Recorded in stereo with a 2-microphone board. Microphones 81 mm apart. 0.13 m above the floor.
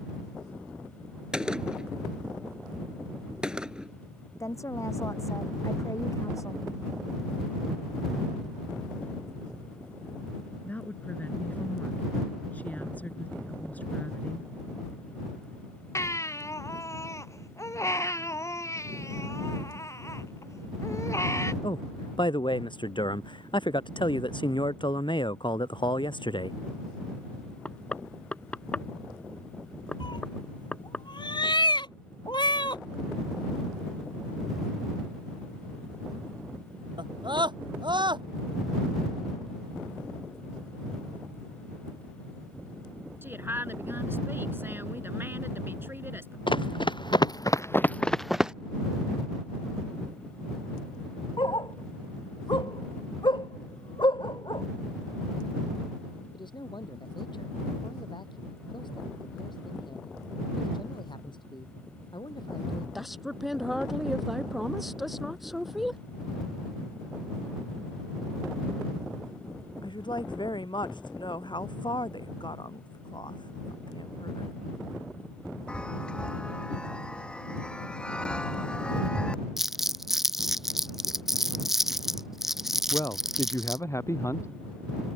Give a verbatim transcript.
Then Sir Lancelot said, I pray you counsel me. That would prevent me from what? She answered with the utmost gravity. Oh, by the way, Mister Durham, I forgot to tell you that Signor Tolomeo called at the hall yesterday. Ah! Ah! She had hardly begun to speak, saying we demanded to be treated as... It is no wonder that nature, or the vacuum, knows that there's things there. It generally happens to be. I wonder if I'm doing... Dost repent heartily if thy promise does not, Sophie? I would like very much to know how far they have got on with the cloth. Well, did you have a happy hunt?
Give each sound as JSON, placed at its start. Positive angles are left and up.
{"t": 1.3, "sound": "a gunshot", "side_deg": -10}
{"t": 4.4, "sound": "a woman speaking", "side_deg": 40}
{"t": 10.6, "sound": "a woman speaking", "side_deg": 20}
{"t": 15.9, "sound": "a baby crying", "side_deg": 35}
{"t": 21.6, "sound": "a man speaking", "side_deg": 75}
{"t": 27.6, "sound": "knocking", "side_deg": 15}
{"t": 30.0, "sound": "a cat meowing", "side_deg": 70}
{"t": 37.0, "sound": "a scream", "side_deg": -70}
{"t": 43.2, "sound": "a woman speaking", "side_deg": -30}
{"t": 46.5, "sound": "running footsteps", "side_deg": 85}
{"t": 51.4, "sound": "a dog barking", "side_deg": 70}
{"t": 56.3, "sound": "a man speaking", "side_deg": 70}
{"t": 63.0, "sound": "a woman speaking", "side_deg": -5}
{"t": 69.8, "sound": "a woman speaking", "side_deg": 70}
{"t": 75.7, "sound": "a chime", "side_deg": 10}
{"t": 79.6, "sound": "crumpling", "side_deg": -5}
{"t": 82.9, "sound": "a man speaking", "side_deg": 35}